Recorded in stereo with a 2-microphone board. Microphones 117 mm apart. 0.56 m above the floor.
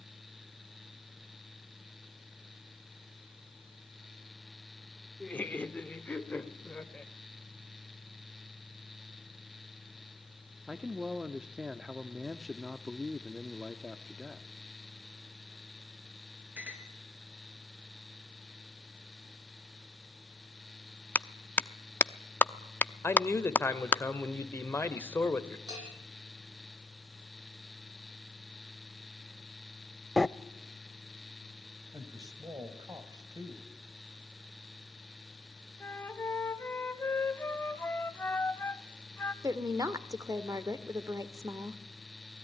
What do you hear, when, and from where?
5.2 s laughter: 15° left (ahead or behind), 1.8 m; by 7.1 s 10° left (ahead or behind), 3 m
10.7 s a man speaking: 5° right (ahead or behind), 1.0 m
16.6 s a clink: 15° right (ahead or behind), 5.5 m
21.1 s a clap: 15° left (ahead or behind), 0.7 m
23.0 s a man speaking: 20° left (ahead or behind), 1.9 m
25.7 s a bell: 30° right (ahead or behind), 9.5 m
30.2 s breathing: centre (ahead or behind), 0.5 m
31.9 s a man speaking: 35° right (ahead or behind), 2.5 m
35.8 s a flute: 20° left (ahead or behind), 1.3 m
39.4 s a woman speaking: 30° right (ahead or behind), 1.6 m